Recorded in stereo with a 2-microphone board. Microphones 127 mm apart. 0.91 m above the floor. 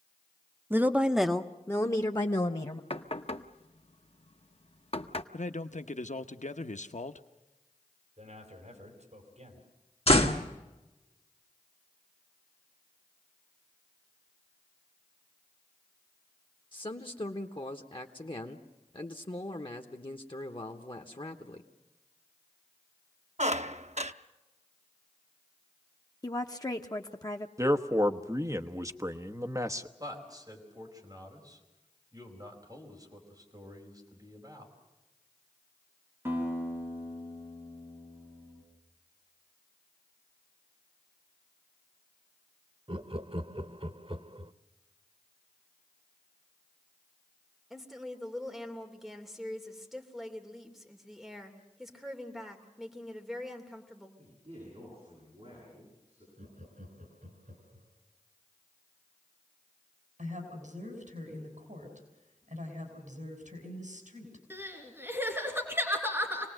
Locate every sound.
0.7 s a woman speaking: 15° right (ahead or behind), 1.0 m; by 2.8 s 40° left (ahead or behind), 1.2 m
2.9 s knocking: 50° left (ahead or behind), 0.9 m
5.3 s a man speaking: 65° left (ahead or behind), 0.8 m
8.2 s a man speaking: 60° right (ahead or behind), 5 m
10.1 s a door slam: 50° left (ahead or behind), 1.7 m
16.7 s a man speaking: 40° left (ahead or behind), 1.1 m
23.4 s a squeak: 60° right (ahead or behind), 0.7 m
26.2 s a woman speaking: 30° left (ahead or behind), 0.8 m
27.6 s a man speaking: 25° right (ahead or behind), 1.1 m
30.0 s a man speaking: 30° right (ahead or behind), 5 m
36.2 s a guitar: 15° right (ahead or behind), 6.5 m
42.9 s laughter: 45° right (ahead or behind), 0.8 m
47.7 s a woman speaking: centre (ahead or behind), 3 m
54.2 s a man speaking: 50° right (ahead or behind), 9.5 m
56.4 s laughter: 80° right, 6 m
60.2 s a woman speaking: 70° right (ahead or behind), 6 m
64.5 s crying: 15° right (ahead or behind), 3 m